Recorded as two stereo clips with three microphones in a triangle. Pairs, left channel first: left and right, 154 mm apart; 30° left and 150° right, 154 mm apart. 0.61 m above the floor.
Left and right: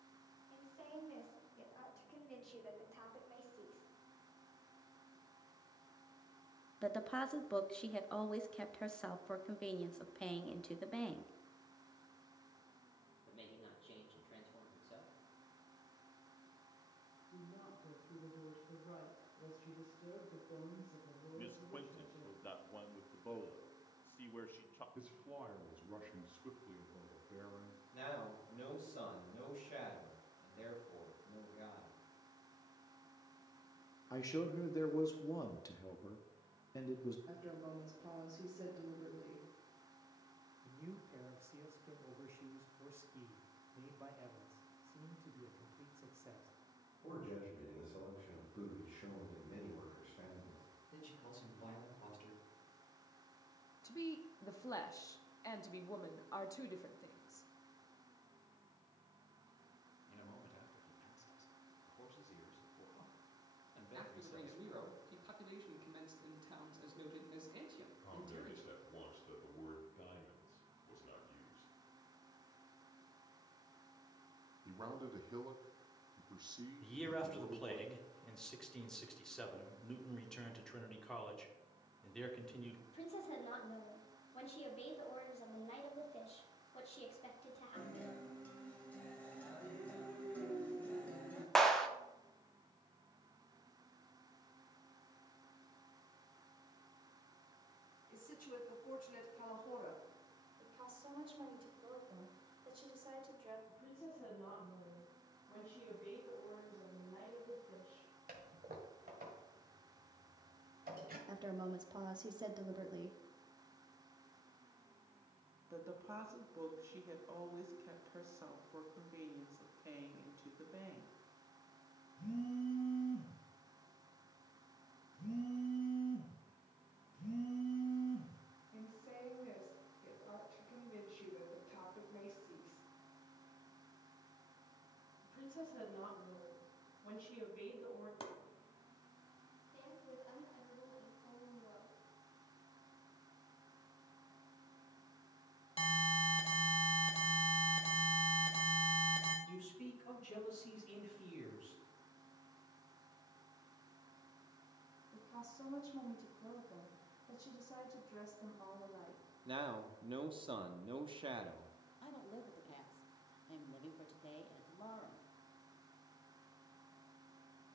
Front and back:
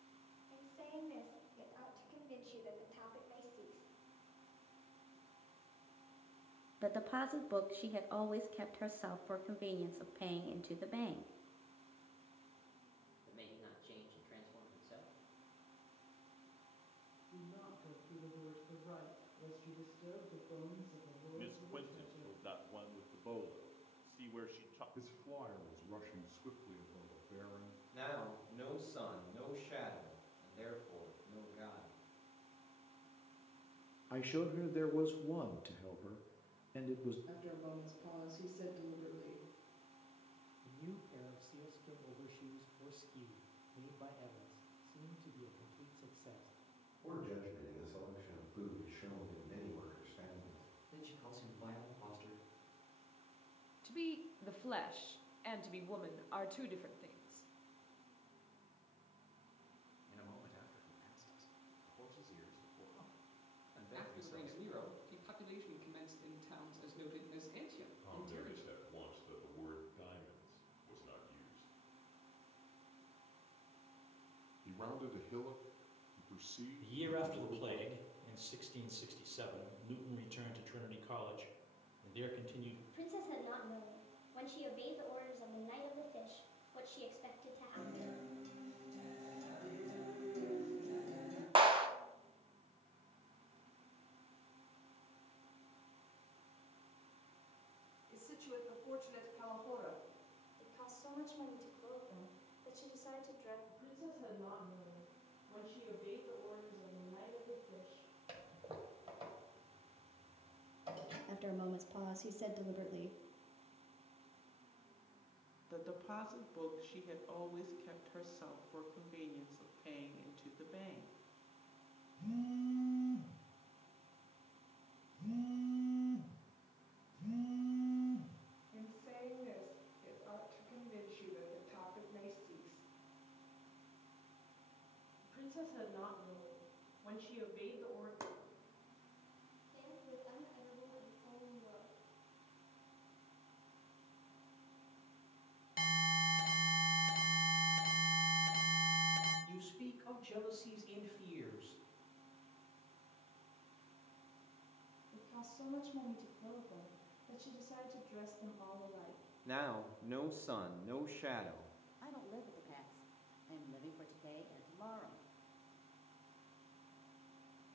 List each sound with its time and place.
0.5 s a woman speaking: 120° left, 3 m; by 3.8 s 130° right, 2.5 m
6.8 s a woman speaking: 160° left, 0.5 m
13.3 s a man speaking: 85° left, 1.1 m
17.3 s a woman speaking: 80° left, 1.5 m
21.4 s a man speaking: 150° left, 0.6 m
24.9 s a man speaking: 155° right, 1.0 m
27.9 s a man speaking: 115° left, 2.5 m
34.1 s a man speaking: 85° left, 0.6 m
37.3 s a woman speaking: 155° right, 1.6 m
40.6 s a man speaking: 150° right, 0.9 m
47.0 s a man speaking: 105° left, 3 m
50.9 s a man speaking: 100° left, 2.5 m
53.8 s a woman speaking: 95° left, 0.6 m
60.1 s a man speaking: 90° left, 1.2 m
63.9 s a man speaking: 120° right, 1.4 m
68.0 s a man speaking: 70° left, 2 m
74.7 s a man speaking: 140° right, 0.8 m
76.8 s a man speaking: 175° left, 1.3 m
82.9 s a woman speaking: 60° left, 1.7 m
87.8 s a guitar: 170° left, 1.2 m
91.5 s a clap: 175° left, 0.8 m
98.1 s a woman speaking: 100° left, 3.5 m
100.6 s a woman speaking: 40° right, 2 m
103.7 s a woman speaking: 160° left, 3.5 m
108.3 s a toilet flushing: 100° right, 1.4 m
111.3 s a woman speaking: 140° right, 0.7 m
115.7 s a woman speaking: 50° right, 1.0 m
122.2 s a phone buzzing: 115° left, 2.5 m
128.7 s a woman speaking: 110° left, 3 m
135.2 s a woman speaking: 110° left, 3 m
138.2 s chopping: 140° left, 1.0 m
139.7 s a woman speaking: 150° left, 3.5 m
145.8 s an alarm: 40° left, 1.3 m
149.4 s a man speaking: 120° left, 3.5 m
155.1 s a woman speaking: 25° left, 1.6 m
159.4 s a man speaking: 85° right, 0.6 m
162.0 s a woman speaking: 90° left, 0.8 m